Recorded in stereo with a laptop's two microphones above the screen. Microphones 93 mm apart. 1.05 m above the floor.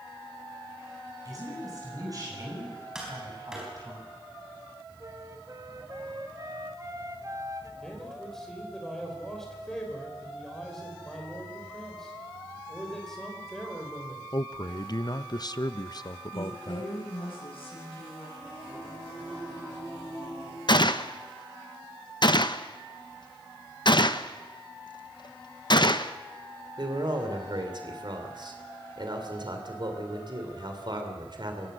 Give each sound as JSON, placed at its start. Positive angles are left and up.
{"t": 1.2, "sound": "a woman speaking", "side_deg": -40, "distance_m": 7.0}
{"t": 3.0, "sound": "tapping", "side_deg": -5, "distance_m": 4.5}
{"t": 5.0, "sound": "a flute", "side_deg": -40, "distance_m": 1.3}
{"t": 7.8, "sound": "a man speaking", "side_deg": 5, "distance_m": 4.0}
{"t": 14.3, "sound": "a man speaking", "side_deg": 45, "distance_m": 0.9}
{"t": 16.3, "sound": "a woman speaking", "side_deg": 75, "distance_m": 8.5}
{"t": 18.4, "sound": "singing", "side_deg": -5, "distance_m": 4.5}
{"t": 20.7, "sound": "a gunshot", "side_deg": 55, "distance_m": 0.9}
{"t": 26.8, "sound": "a man speaking", "side_deg": -55, "distance_m": 3.0}